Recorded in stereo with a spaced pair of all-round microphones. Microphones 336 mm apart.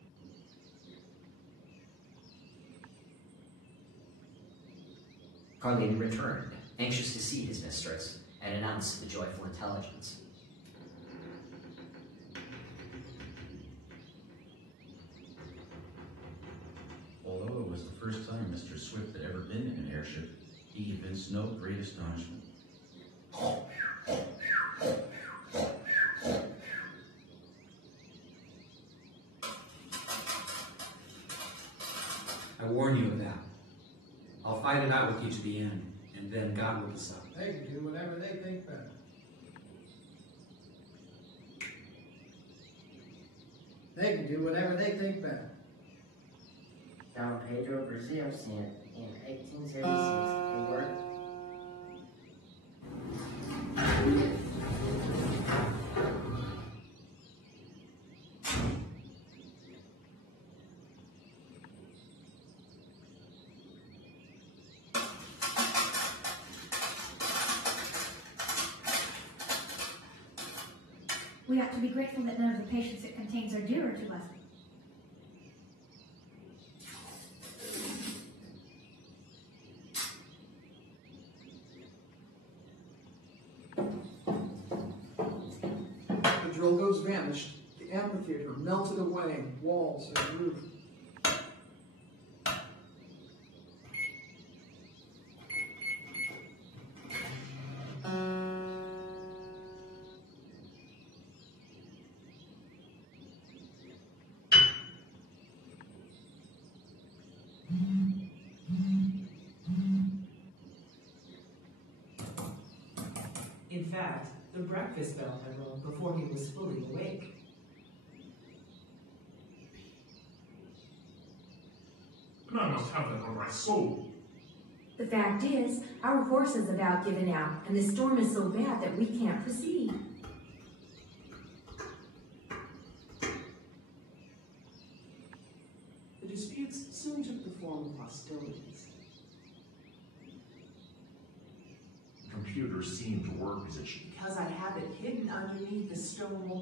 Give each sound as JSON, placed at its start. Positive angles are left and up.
{"t": 5.6, "sound": "a man speaking", "side_deg": 10, "distance_m": 0.8}
{"t": 10.7, "sound": "a squeak", "side_deg": -40, "distance_m": 0.9}
{"t": 17.2, "sound": "a man speaking", "side_deg": -45, "distance_m": 0.7}
{"t": 23.3, "sound": "snoring", "side_deg": -50, "distance_m": 1.5}
{"t": 29.4, "sound": "a dropped coin", "side_deg": -40, "distance_m": 1.5}
{"t": 32.6, "sound": "a man speaking", "side_deg": -35, "distance_m": 0.7}
{"t": 37.3, "sound": "a man speaking", "side_deg": 20, "distance_m": 1.8}
{"t": 41.6, "sound": "a finger snap", "side_deg": 25, "distance_m": 0.9}
{"t": 44.0, "sound": "a man speaking", "side_deg": 45, "distance_m": 0.6}
{"t": 47.1, "sound": "a man speaking", "side_deg": 15, "distance_m": 1.6}
{"t": 49.8, "sound": "a guitar", "side_deg": -65, "distance_m": 0.7}
{"t": 52.8, "sound": "a sliding door", "side_deg": 70, "distance_m": 0.5}
{"t": 58.4, "sound": "a gunshot", "side_deg": 25, "distance_m": 1.8}
{"t": 64.9, "sound": "a dropped coin", "side_deg": -10, "distance_m": 1.0}
{"t": 71.5, "sound": "a woman speaking", "side_deg": -75, "distance_m": 1.0}
{"t": 76.8, "sound": "tape being pulled", "side_deg": 15, "distance_m": 0.9}
{"t": 83.8, "sound": "running footsteps", "side_deg": 15, "distance_m": 1.7}
{"t": 86.4, "sound": "a woman speaking", "side_deg": 30, "distance_m": 1.1}
{"t": 90.2, "sound": "a clunk", "side_deg": 40, "distance_m": 0.6}
{"t": 93.8, "sound": "a microwave", "side_deg": -15, "distance_m": 0.6}
{"t": 98.0, "sound": "a guitar", "side_deg": 15, "distance_m": 1.7}
{"t": 104.5, "sound": "a piano", "side_deg": 25, "distance_m": 1.4}
{"t": 107.7, "sound": "a phone buzzing", "side_deg": 45, "distance_m": 1.1}
{"t": 112.2, "sound": "typing on a keyboard", "side_deg": -70, "distance_m": 0.6}
{"t": 113.7, "sound": "a woman speaking", "side_deg": -55, "distance_m": 1.1}
{"t": 119.7, "sound": "whispering", "side_deg": 25, "distance_m": 1.3}
{"t": 122.5, "sound": "a man speaking", "side_deg": 45, "distance_m": 1.5}
{"t": 125.0, "sound": "a woman speaking", "side_deg": -5, "distance_m": 0.9}
{"t": 129.9, "sound": "dishes clattering", "side_deg": 15, "distance_m": 0.8}
{"t": 136.2, "sound": "a woman speaking", "side_deg": 25, "distance_m": 0.9}
{"t": 142.2, "sound": "a man speaking", "side_deg": 55, "distance_m": 0.7}
{"t": 144.0, "sound": "a woman speaking", "side_deg": 65, "distance_m": 1.4}